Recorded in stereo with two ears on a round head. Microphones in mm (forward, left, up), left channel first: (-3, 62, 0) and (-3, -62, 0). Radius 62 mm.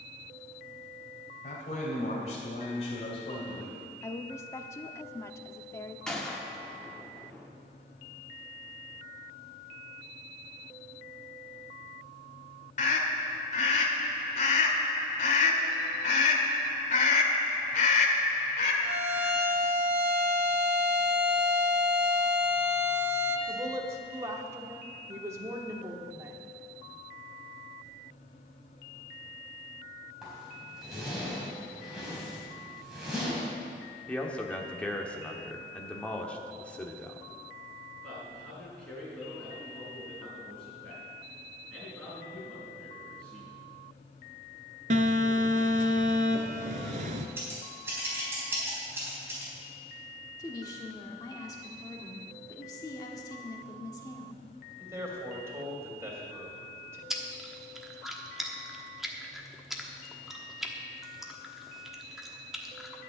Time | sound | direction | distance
1.4 | a man speaking | 60° left (ahead or behind) | 3 m
4.0 | a woman speaking | 20° left (ahead or behind) | 0.6 m
6.1 | a gunshot | 5° left (ahead or behind) | 1.4 m
12.8 | a scream | 55° left (ahead or behind) | 2 m
18.8 | a violin | 60° right (ahead or behind) | 1.0 m
23.5 | a woman speaking | 20° right (ahead or behind) | 1.1 m
30.2 | a zipper | 5° right (ahead or behind) | 4.5 m
34.1 | a man speaking | 10° left (ahead or behind) | 1.1 m
38.0 | a man speaking | 5° left (ahead or behind) | 5.5 m
44.9 | a phone buzzing | 55° right (ahead or behind) | 1.3 m
47.4 | scissors | 15° right (ahead or behind) | 4 m
50.4 | a woman speaking | 25° left (ahead or behind) | 1.4 m
54.8 | a man speaking | 20° right (ahead or behind) | 2.5 m
57.1 | chewing | centre (ahead or behind) | 1.1 m